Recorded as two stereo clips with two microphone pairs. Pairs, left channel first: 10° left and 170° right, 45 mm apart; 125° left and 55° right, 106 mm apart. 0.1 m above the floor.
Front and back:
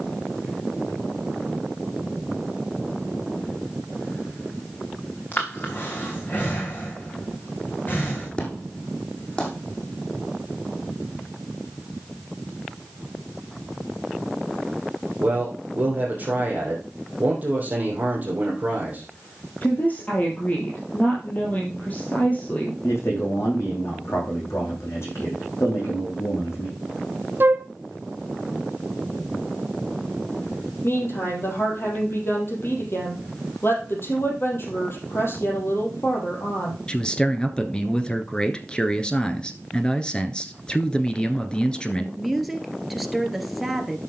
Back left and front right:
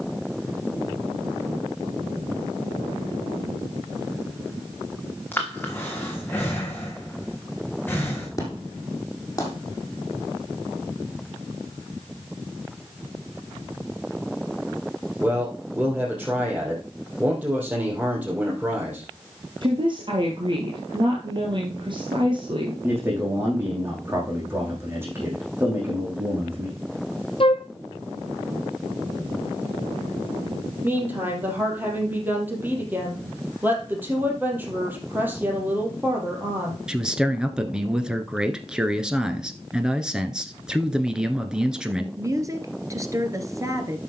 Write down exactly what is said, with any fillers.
Well, we'll have a try at it. Won't do us any harm to win a prize. To this I agree, not knowing precisely. If they go on being not properly brought up and educated, they'll make an old woman of me. Meantime, the heart having begun to beat again, let the two adventurers press yet a little farther on. She was staring up at me with her great, curious eyes, and I sensed, through the medium of the instrument, music to stir the savage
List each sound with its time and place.
5.3 s breathing: 50° left, 2.5 m
8.4 s an explosion: 70° left, 4 m
15.2 s a man speaking: 130° right, 3 m
19.6 s a woman speaking: 35° right, 2 m
22.8 s a man speaking: 10° left, 5 m
27.4 s a flute: 150° left, 0.7 m
30.8 s a woman speaking: 15° left, 3.5 m
36.9 s a man speaking: 10° left, 1.1 m
42.2 s a woman speaking: 85° right, 1.5 m